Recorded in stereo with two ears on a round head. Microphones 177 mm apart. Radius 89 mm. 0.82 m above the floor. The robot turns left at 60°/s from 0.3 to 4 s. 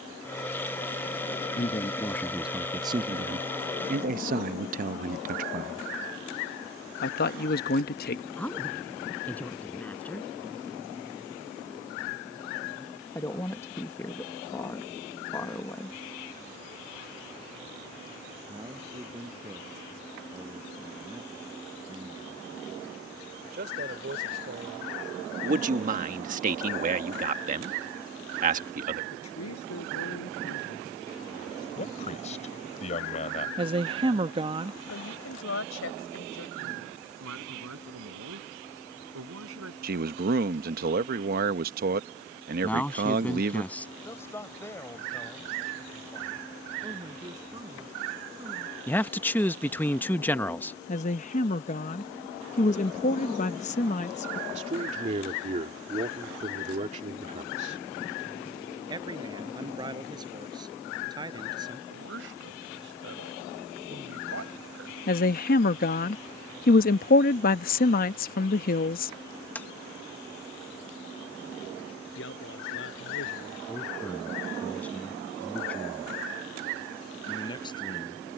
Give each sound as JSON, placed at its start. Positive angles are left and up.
{"t": 1.6, "sound": "a man speaking", "azimuth_deg": 50}
{"t": 7.0, "sound": "a man speaking", "side_deg": 50}
{"t": 8.4, "sound": "a woman speaking", "side_deg": 10}
{"t": 13.2, "sound": "a woman speaking", "side_deg": 15}
{"t": 18.5, "sound": "a man speaking", "side_deg": -20}
{"t": 23.4, "sound": "a man speaking", "side_deg": -50}
{"t": 25.4, "sound": "a man speaking", "side_deg": -40}
{"t": 29.1, "sound": "a woman speaking", "side_deg": 85}
{"t": 31.8, "sound": "a man speaking", "side_deg": 35}
{"t": 33.6, "sound": "a woman speaking", "side_deg": -25}
{"t": 34.9, "sound": "a woman speaking", "side_deg": 75}
{"t": 37.2, "sound": "a man speaking", "side_deg": -80}
{"t": 39.8, "sound": "a man speaking", "side_deg": -50}
{"t": 42.6, "sound": "a man speaking", "side_deg": 5}
{"t": 44.0, "sound": "a man speaking", "side_deg": 15}
{"t": 46.8, "sound": "a man speaking", "side_deg": -20}
{"t": 48.9, "sound": "a man speaking", "side_deg": 10}
{"t": 50.9, "sound": "a woman speaking", "side_deg": 40}
{"t": 54.5, "sound": "a man speaking", "side_deg": -35}
{"t": 58.9, "sound": "a man speaking", "side_deg": -20}
{"t": 61.9, "sound": "a man speaking", "side_deg": -70}
{"t": 65.1, "sound": "a woman speaking", "side_deg": 45}
{"t": 69.5, "sound": "tapping", "side_deg": 10}
{"t": 72.2, "sound": "a man speaking", "side_deg": 70}
{"t": 73.7, "sound": "a man speaking", "side_deg": 5}
{"t": 77.3, "sound": "a man speaking", "side_deg": 25}